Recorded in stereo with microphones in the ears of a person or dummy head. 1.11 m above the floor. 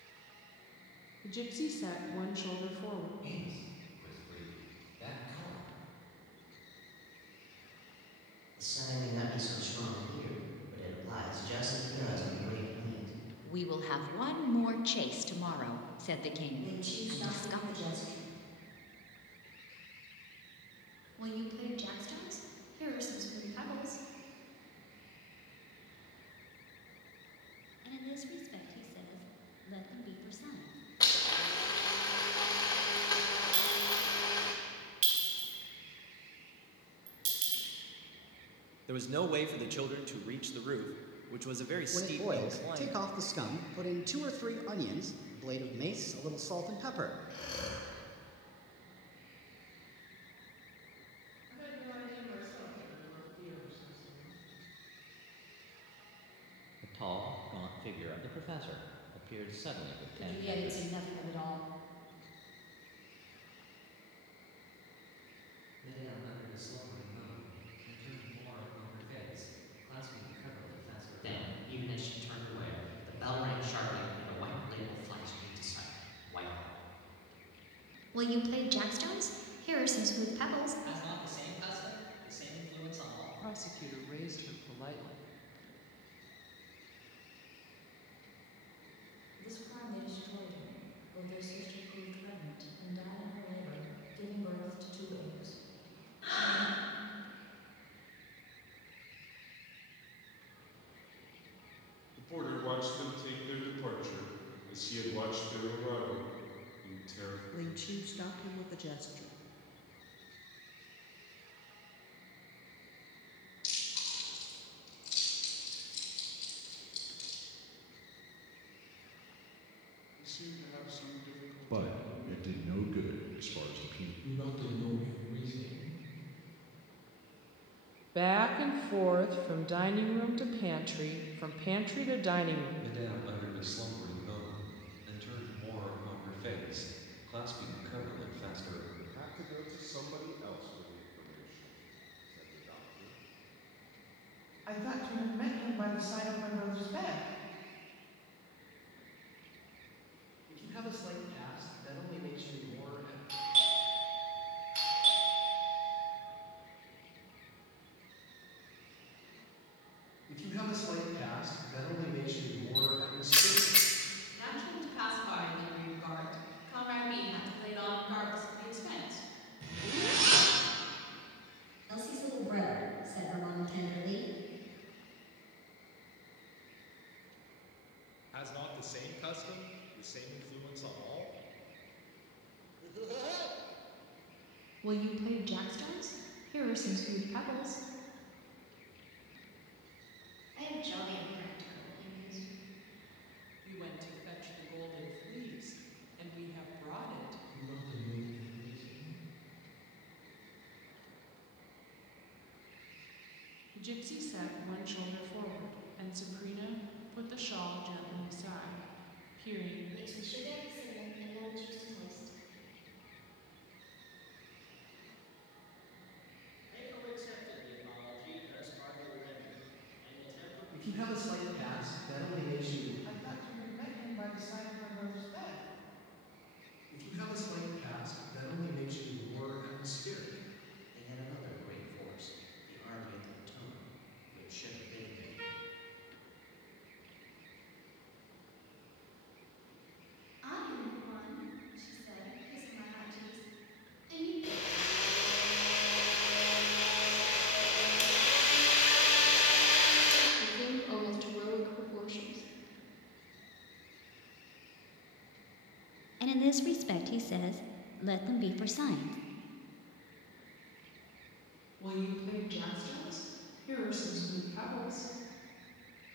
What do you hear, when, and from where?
1.2 s a woman speaking: 20° left (ahead or behind), 0.8 m
3.2 s a man speaking: 30° left (ahead or behind), 4 m
8.6 s a man speaking: 80° right, 4.5 m
13.4 s a woman speaking: 60° left (ahead or behind), 0.8 m
16.6 s a woman speaking: 45° right (ahead or behind), 3.5 m
21.2 s a woman speaking: 65° right (ahead or behind), 1.9 m
27.8 s a woman speaking: 60° left (ahead or behind), 1.2 m
31.0 s a blender: 20° left (ahead or behind), 0.8 m
33.5 s a clink: 40° right (ahead or behind), 1.8 m
38.9 s a man speaking: 45° right (ahead or behind), 0.6 m
41.9 s a man speaking: 15° right (ahead or behind), 0.6 m
47.3 s breathing: 30° left (ahead or behind), 1.5 m
51.5 s a woman speaking: 50° right (ahead or behind), 3 m
56.8 s a man speaking: 25° right (ahead or behind), 0.7 m
60.2 s a woman speaking: 30° left (ahead or behind), 1.3 m
65.8 s a man speaking: 55° right (ahead or behind), 3.5 m
71.2 s a man speaking: 80° left, 3 m
78.1 s a woman speaking: 70° right (ahead or behind), 1.2 m
80.8 s a man speaking: 65° right (ahead or behind), 1.8 m
83.4 s a woman speaking: 20° left (ahead or behind), 1.0 m
89.4 s a woman speaking: 85° left, 3.5 m
96.2 s breathing: 60° left (ahead or behind), 2 m
102.2 s a man speaking: 20° left (ahead or behind), 1.8 m
107.5 s a woman speaking: 50° left (ahead or behind), 0.6 m
113.6 s chewing: 65° left (ahead or behind), 3 m
120.2 s a man speaking: 60° left (ahead or behind), 2.0 m
121.7 s a man speaking: 70° right (ahead or behind), 0.7 m
124.2 s a man speaking: 30° left (ahead or behind), 3.5 m
128.2 s a woman speaking: 20° right (ahead or behind), 0.7 m
132.8 s a man speaking: 30° right (ahead or behind), 2 m
139.0 s a man speaking: 45° right (ahead or behind), 0.9 m
144.7 s a woman speaking: 10° right (ahead or behind), 2.5 m
150.5 s a man speaking: 10° right (ahead or behind), 3 m
153.3 s a doorbell: 40° right (ahead or behind), 4 m
160.3 s a man speaking: 15° left (ahead or behind), 3 m
162.8 s a camera shutter: 5° left (ahead or behind), 1.4 m
164.3 s a woman speaking: 80° left, 3.5 m
169.6 s a zipper: 30° right (ahead or behind), 1.0 m
171.9 s a woman speaking: 80° right, 4.5 m
178.3 s a man speaking: 55° left (ahead or behind), 0.9 m
182.8 s laughter: 30° right (ahead or behind), 0.9 m
184.8 s a woman speaking: 80° right, 0.8 m
190.6 s a woman speaking: 70° right (ahead or behind), 4 m
193.7 s a woman speaking: 75° right (ahead or behind), 2 m
197.5 s a man speaking: 60° right (ahead or behind), 4.5 m
203.8 s a woman speaking: 70° right (ahead or behind), 1.6 m
209.9 s a woman speaking: 50° right (ahead or behind), 4 m
216.7 s a man speaking: 70° left (ahead or behind), 4 m
220.7 s a man speaking: 50° right (ahead or behind), 1.6 m
223.1 s a woman speaking: 20° left (ahead or behind), 4 m
226.9 s a man speaking: 80° left, 3.5 m
230.9 s a man speaking: 70° left (ahead or behind), 3 m
235.4 s a trumpet: 10° right (ahead or behind), 2.5 m
240.4 s a woman speaking: 70° right (ahead or behind), 3.5 m
244.4 s a blender: 40° left (ahead or behind), 0.9 m
250.4 s a woman speaking: 25° left (ahead or behind), 1.9 m
256.2 s a woman speaking: 65° left (ahead or behind), 0.6 m
261.8 s a woman speaking: 65° left (ahead or behind), 2.5 m